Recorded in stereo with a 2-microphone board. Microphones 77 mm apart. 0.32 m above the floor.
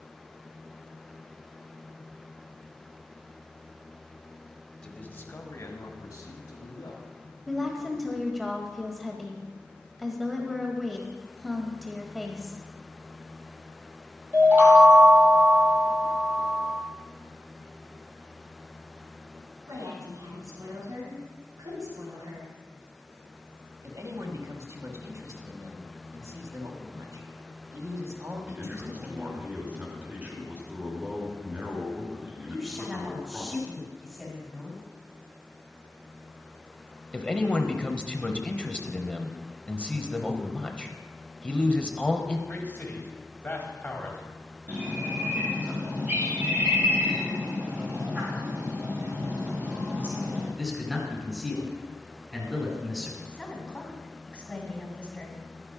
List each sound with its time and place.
4.8 s a man speaking: 15° left (ahead or behind), 1.2 m; by 7.0 s 70° left (ahead or behind), 3.5 m
7.5 s a woman speaking: centre (ahead or behind), 1.5 m
14.3 s a chime: 25° right (ahead or behind), 2 m
19.7 s a woman speaking: 65° right (ahead or behind), 4.5 m
23.8 s a man speaking: 50° right (ahead or behind), 1.9 m
28.5 s a man speaking: 20° right (ahead or behind), 4 m
32.5 s a woman speaking: centre (ahead or behind), 2.5 m
37.1 s a man speaking: 15° left (ahead or behind), 1.2 m
42.5 s a man speaking: 30° left (ahead or behind), 2 m
44.7 s a bird: 30° right (ahead or behind), 4.5 m
50.6 s a man speaking: centre (ahead or behind), 4 m
53.2 s a woman speaking: 15° left (ahead or behind), 3 m